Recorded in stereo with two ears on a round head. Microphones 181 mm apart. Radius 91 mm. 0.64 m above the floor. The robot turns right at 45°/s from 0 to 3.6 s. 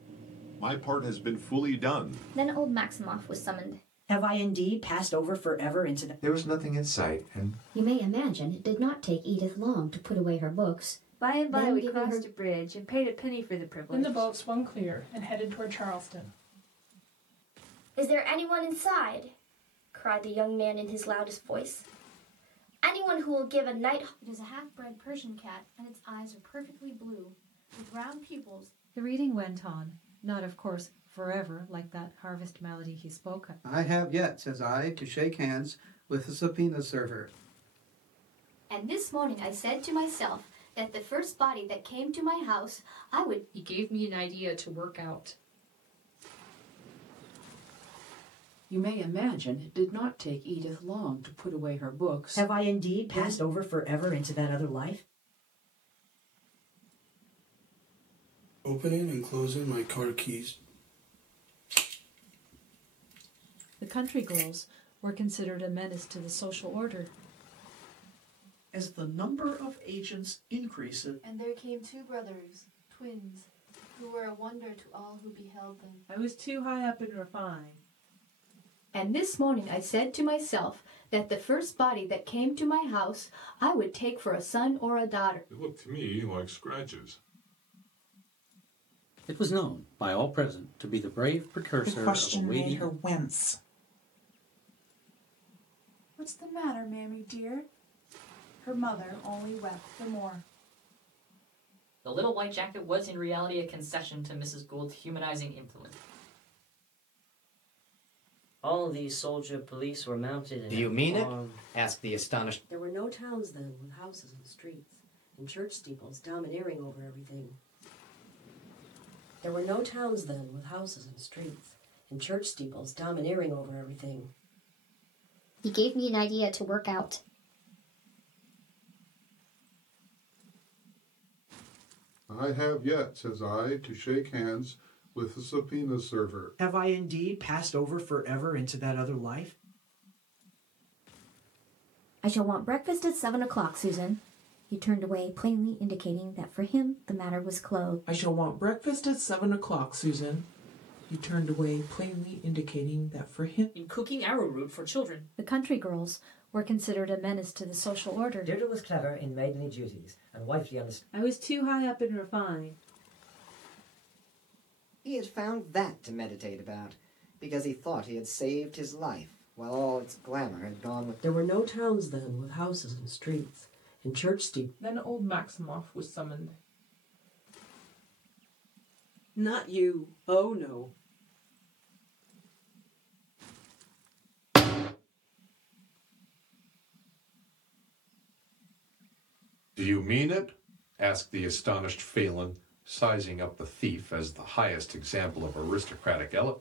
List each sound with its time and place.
0.6 s a man speaking: 125° left, 0.7 m; by 2.3 s 160° right, 0.7 m
2.4 s a woman speaking: 25° right (ahead or behind), 0.8 m; by 3.8 s 15° right (ahead or behind), 0.8 m
4.1 s a man speaking: 30° left (ahead or behind), 0.8 m
6.2 s a man speaking: 20° left (ahead or behind), 1.0 m
7.8 s a woman speaking: 35° right (ahead or behind), 1.0 m
11.2 s a woman speaking: 15° left (ahead or behind), 0.8 m
13.9 s a woman speaking: 25° left (ahead or behind), 1.6 m
18.0 s a woman speaking: 50° right (ahead or behind), 1.5 m
24.2 s a woman speaking: 20° right (ahead or behind), 1.7 m
29.0 s a woman speaking: 20° right (ahead or behind), 0.6 m
33.6 s a man speaking: 40° right (ahead or behind), 1.0 m
38.7 s a woman speaking: 25° right (ahead or behind), 1.7 m
43.5 s a woman speaking: 40° right (ahead or behind), 1.3 m
48.7 s a woman speaking: 20° right (ahead or behind), 1.3 m
52.4 s a man speaking: 25° left (ahead or behind), 0.8 m
58.6 s keys jangling: 40° right (ahead or behind), 0.9 m
63.8 s a woman speaking: 30° right (ahead or behind), 0.7 m
68.7 s a man speaking: 45° right (ahead or behind), 1.6 m
71.2 s a woman speaking: 25° right (ahead or behind), 1.7 m
76.1 s a woman speaking: 30° right (ahead or behind), 0.8 m
78.9 s a woman speaking: 35° left (ahead or behind), 0.7 m
85.5 s a man speaking: 5° right (ahead or behind), 1.5 m
89.3 s a man speaking: 15° left (ahead or behind), 0.5 m
91.9 s a woman speaking: 30° left (ahead or behind), 0.7 m
96.2 s a woman speaking: 15° left (ahead or behind), 1.7 m
102.0 s a man speaking: 25° right (ahead or behind), 1.7 m
108.6 s a man speaking: centre (ahead or behind), 1.3 m
110.7 s a man speaking: 35° left (ahead or behind), 0.6 m
112.7 s a woman speaking: 15° left (ahead or behind), 1.4 m
119.4 s a woman speaking: 20° right (ahead or behind), 1.8 m
125.6 s a woman speaking: 20° left (ahead or behind), 0.5 m
132.3 s a man speaking: 10° left (ahead or behind), 0.9 m
136.6 s a man speaking: 35° right (ahead or behind), 1.0 m
142.2 s a woman speaking: 15° right (ahead or behind), 0.5 m
148.1 s a woman speaking: 25° left (ahead or behind), 0.7 m
153.8 s a man speaking: 15° left (ahead or behind), 0.8 m
155.4 s a woman speaking: 10° right (ahead or behind), 0.5 m
158.5 s a man speaking: 35° left (ahead or behind), 0.8 m
161.1 s a woman speaking: 30° left (ahead or behind), 1.0 m
165.1 s a man speaking: 5° right (ahead or behind), 1.1 m
171.2 s a woman speaking: 20° left (ahead or behind), 0.8 m
174.8 s a woman speaking: 25° left (ahead or behind), 1.6 m
179.4 s a woman speaking: 30° left (ahead or behind), 1.3 m
184.6 s a door slam: centre (ahead or behind), 0.6 m
189.8 s a man speaking: 35° right (ahead or behind), 1.0 m